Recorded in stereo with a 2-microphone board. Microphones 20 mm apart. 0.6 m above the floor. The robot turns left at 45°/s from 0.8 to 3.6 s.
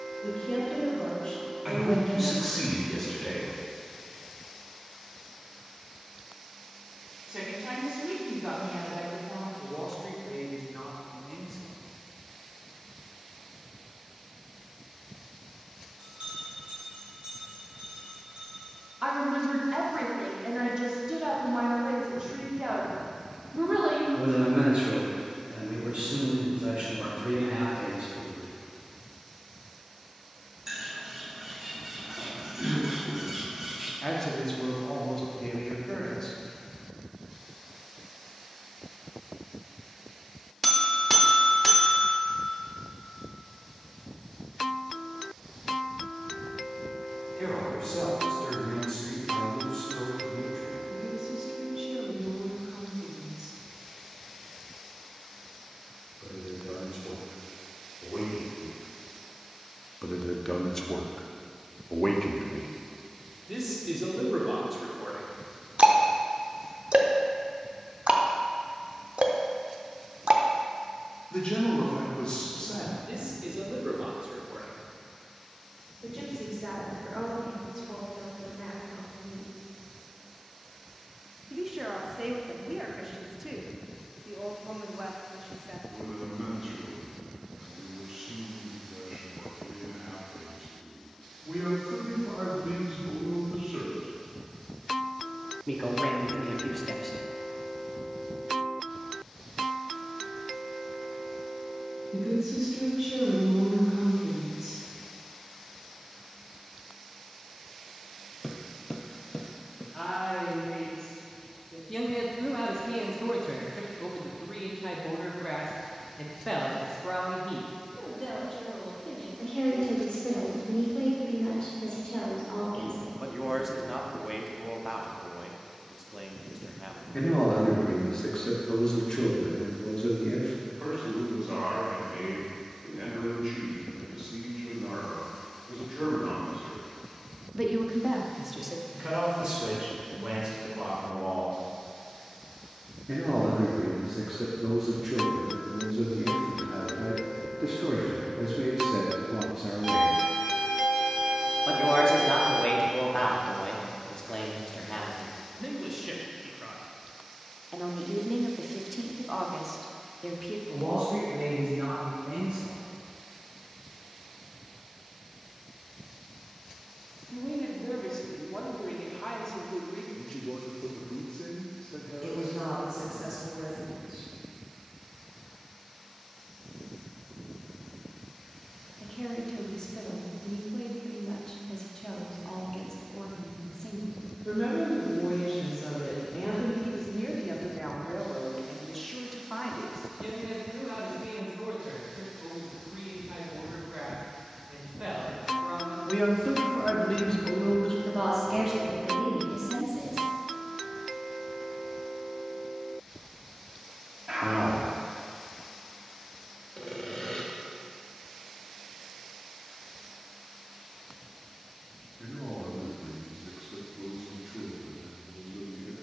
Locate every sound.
0.2 s a woman speaking: 65° left, 1.9 m; by 2.6 s 20° right, 1.9 m
1.6 s a man speaking: 5° right (ahead or behind), 1.3 m; by 3.5 s 25° left (ahead or behind), 1.3 m
7.3 s a woman speaking: 40° right (ahead or behind), 1.6 m
9.6 s a man speaking: 10° left (ahead or behind), 1.0 m
16.0 s a bell: 55° right (ahead or behind), 2.5 m
19.0 s a woman speaking: 40° right (ahead or behind), 1.2 m
24.1 s a man speaking: 65° right (ahead or behind), 2.5 m
30.7 s a bird: 25° right (ahead or behind), 1.3 m
34.0 s a man speaking: 20° left (ahead or behind), 1.0 m
40.6 s a buzzer: 5° left (ahead or behind), 0.5 m
47.4 s a man speaking: 20° left (ahead or behind), 1.6 m
50.9 s a woman speaking: 30° right (ahead or behind), 1.3 m
56.2 s a man speaking: 50° right (ahead or behind), 1.9 m
60.0 s a man speaking: 20° left (ahead or behind), 0.5 m
63.5 s a man speaking: 10° right (ahead or behind), 1.2 m
65.8 s ticking: 60° right (ahead or behind), 0.5 m
71.3 s a man speaking: 50° left (ahead or behind), 1.5 m
73.0 s a man speaking: 55° right (ahead or behind), 1.2 m
76.0 s a woman speaking: 10° right (ahead or behind), 1.8 m
81.5 s a woman speaking: 20° right (ahead or behind), 0.7 m
85.9 s a man speaking: 20° right (ahead or behind), 1.3 m
91.5 s a man speaking: 30° right (ahead or behind), 1.4 m
95.7 s a man speaking: 5° left (ahead or behind), 0.8 m
102.1 s a woman speaking: 35° right (ahead or behind), 2 m
108.4 s footsteps: 10° left (ahead or behind), 0.7 m; by 109.8 s 30° left (ahead or behind), 0.9 m
109.9 s a woman speaking: 25° left (ahead or behind), 1.1 m
111.9 s a man speaking: 15° left (ahead or behind), 0.6 m
117.9 s a woman speaking: 5° left (ahead or behind), 1.1 m
119.4 s a woman speaking: 50° left (ahead or behind), 2 m
123.2 s a man speaking: 15° right (ahead or behind), 0.7 m
127.1 s a man speaking: 30° left (ahead or behind), 1.0 m
130.7 s a man speaking: 25° right (ahead or behind), 2.5 m
137.5 s a woman speaking: 15° right (ahead or behind), 0.6 m
138.9 s a man speaking: 45° right (ahead or behind), 1.8 m
143.1 s a man speaking: 15° right (ahead or behind), 0.8 m
149.8 s a violin: centre (ahead or behind), 1.0 m
151.7 s a man speaking: 35° left (ahead or behind), 0.9 m
155.6 s a man speaking: 10° right (ahead or behind), 0.8 m
157.7 s a woman speaking: 5° right (ahead or behind), 0.6 m
160.7 s a man speaking: 65° right (ahead or behind), 1.3 m
167.3 s a woman speaking: 25° left (ahead or behind), 1.0 m
170.1 s a man speaking: 40° left (ahead or behind), 0.7 m
172.2 s a woman speaking: 40° right (ahead or behind), 1.6 m
179.0 s a woman speaking: 30° left (ahead or behind), 0.9 m
184.4 s a woman speaking: 5° right (ahead or behind), 1.2 m
186.8 s a woman speaking: 5° left (ahead or behind), 0.8 m
190.2 s a man speaking: 65° right (ahead or behind), 2 m
196.1 s a man speaking: 30° left (ahead or behind), 0.8 m
198.1 s a woman speaking: 15° right (ahead or behind), 1.0 m
204.3 s a man speaking: 40° right (ahead or behind), 1.0 m
206.8 s sawing: 30° left (ahead or behind), 1.2 m
212.2 s a man speaking: 5° right (ahead or behind), 1.2 m